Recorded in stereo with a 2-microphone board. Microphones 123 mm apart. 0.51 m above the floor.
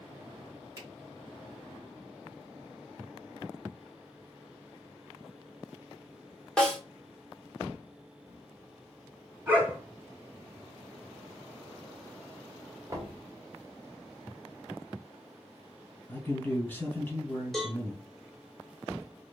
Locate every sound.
0.8 s a finger snap: 35° right (ahead or behind), 1.6 m
6.6 s a snare drum: 5° left (ahead or behind), 1.6 m
9.5 s a dog barking: 15° right (ahead or behind), 1.8 m
12.9 s knocking: 30° right (ahead or behind), 1.3 m
16.1 s a man speaking: 15° left (ahead or behind), 2.5 m
17.5 s a cowbell: centre (ahead or behind), 1.7 m